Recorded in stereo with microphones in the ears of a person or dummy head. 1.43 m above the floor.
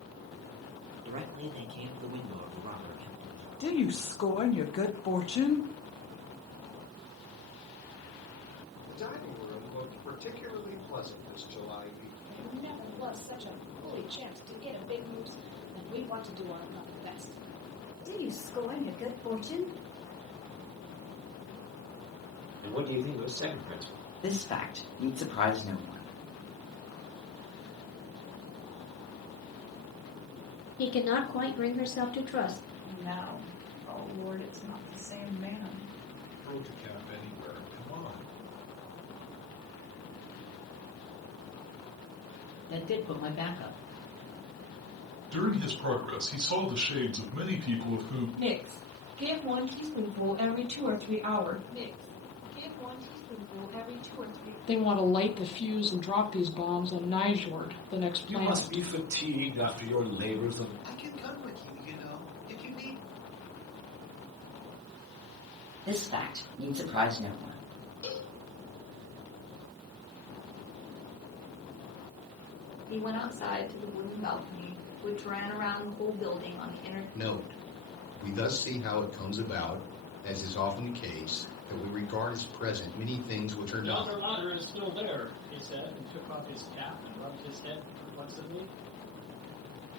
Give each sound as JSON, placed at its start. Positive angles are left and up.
{"t": 1.1, "sound": "a man speaking", "side_deg": -35, "distance_m": 0.6}
{"t": 3.6, "sound": "a woman speaking", "side_deg": 30, "distance_m": 0.5}
{"t": 8.9, "sound": "a man speaking", "side_deg": 45, "distance_m": 1.4}
{"t": 12.3, "sound": "a woman speaking", "side_deg": -30, "distance_m": 1.0}
{"t": 18.1, "sound": "a woman speaking", "side_deg": 20, "distance_m": 1.2}
{"t": 22.6, "sound": "a man speaking", "side_deg": -25, "distance_m": 0.6}
{"t": 24.2, "sound": "a man speaking", "side_deg": 30, "distance_m": 0.6}
{"t": 30.8, "sound": "a woman speaking", "side_deg": 50, "distance_m": 0.6}
{"t": 32.8, "sound": "a woman speaking", "side_deg": -10, "distance_m": 1.2}
{"t": 36.4, "sound": "a man speaking", "side_deg": 45, "distance_m": 1.5}
{"t": 42.7, "sound": "a man speaking", "side_deg": 80, "distance_m": 0.8}
{"t": 45.3, "sound": "a man speaking", "side_deg": -70, "distance_m": 1.1}
{"t": 48.4, "sound": "a woman speaking", "side_deg": -30, "distance_m": 0.8}
{"t": 51.7, "sound": "a woman speaking", "side_deg": 20, "distance_m": 1.3}
{"t": 54.7, "sound": "a woman speaking", "side_deg": 35, "distance_m": 0.7}
{"t": 58.3, "sound": "a man speaking", "side_deg": -55, "distance_m": 1.0}
{"t": 60.8, "sound": "a man speaking", "side_deg": 50, "distance_m": 1.4}
{"t": 65.9, "sound": "a man speaking", "side_deg": -20, "distance_m": 1.4}
{"t": 68.0, "sound": "a cowbell", "side_deg": 10, "distance_m": 1.3}
{"t": 72.9, "sound": "a woman speaking", "side_deg": 40, "distance_m": 0.9}
{"t": 77.1, "sound": "a man speaking", "side_deg": 50, "distance_m": 1.4}
{"t": 83.8, "sound": "a man speaking", "side_deg": -25, "distance_m": 1.1}